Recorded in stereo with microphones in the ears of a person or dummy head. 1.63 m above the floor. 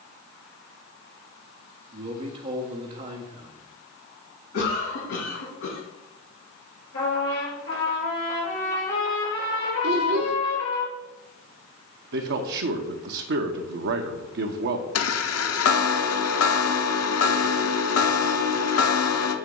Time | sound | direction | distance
1.9 | a man speaking | 35° right (ahead or behind) | 1.1 m
4.5 | a cough | 75° left (ahead or behind) | 2.5 m
6.9 | a trumpet | 80° left | 3 m
9.8 | a child speaking | 55° right (ahead or behind) | 0.9 m
12.1 | a man speaking | 55° right (ahead or behind) | 0.6 m
14.9 | a chime | 80° left | 0.7 m